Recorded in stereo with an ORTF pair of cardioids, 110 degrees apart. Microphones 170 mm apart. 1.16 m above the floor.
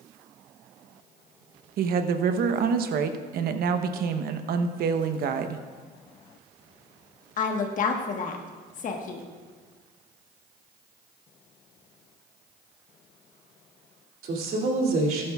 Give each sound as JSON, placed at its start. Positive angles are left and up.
{"t": 1.8, "sound": "a woman speaking", "azimuth_deg": -60, "distance_m": 0.9}
{"t": 7.4, "sound": "a woman speaking", "azimuth_deg": 50, "distance_m": 1.4}
{"t": 14.2, "sound": "a woman speaking", "azimuth_deg": -60, "distance_m": 2.5}